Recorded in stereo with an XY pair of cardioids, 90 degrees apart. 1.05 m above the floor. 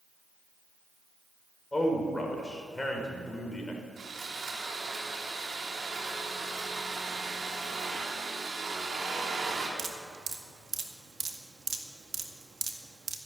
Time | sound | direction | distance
1.7 | a man speaking | 10° left | 4.5 m
4.0 | sawing | 55° right | 3.5 m
9.8 | dripping | 45° right | 1.9 m